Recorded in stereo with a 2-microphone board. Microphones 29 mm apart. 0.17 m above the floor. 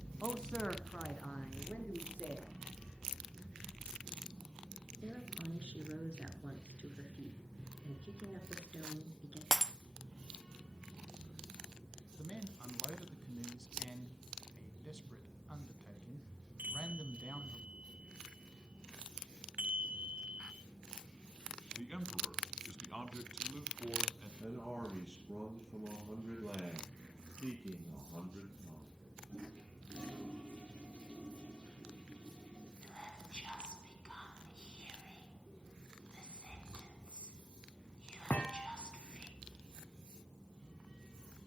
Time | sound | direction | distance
0.2 | a man speaking | 15° left (ahead or behind) | 1.1 m
5.0 | a woman speaking | 35° right (ahead or behind) | 2.5 m
9.5 | breaking glass | 5° right (ahead or behind) | 0.6 m
12.1 | a man speaking | 20° left (ahead or behind) | 1.4 m
16.6 | a chime | 80° right | 1.9 m
21.7 | a man speaking | 20° right (ahead or behind) | 1.5 m
24.4 | a man speaking | centre (ahead or behind) | 3 m
29.3 | a toilet flushing | 45° left (ahead or behind) | 3.5 m
32.8 | whispering | 35° left (ahead or behind) | 1.5 m
38.3 | a thud | 85° left | 2.0 m